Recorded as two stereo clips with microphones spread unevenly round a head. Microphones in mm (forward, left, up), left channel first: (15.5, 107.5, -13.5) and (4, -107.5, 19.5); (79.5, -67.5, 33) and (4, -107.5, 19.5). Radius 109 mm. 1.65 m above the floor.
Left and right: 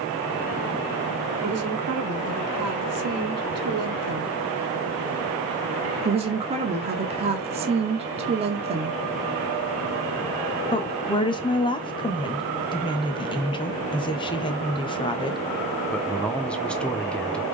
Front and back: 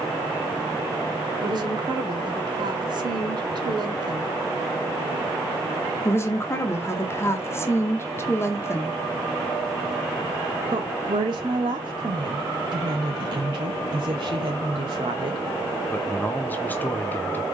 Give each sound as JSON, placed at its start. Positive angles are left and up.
{"t": 1.4, "sound": "a woman speaking", "azimuth_deg": -115, "distance_m": 1.1}
{"t": 6.0, "sound": "a woman speaking", "azimuth_deg": -30, "distance_m": 1.0}
{"t": 10.7, "sound": "a woman speaking", "azimuth_deg": 155, "distance_m": 0.6}
{"t": 15.9, "sound": "a man speaking", "azimuth_deg": -10, "distance_m": 0.6}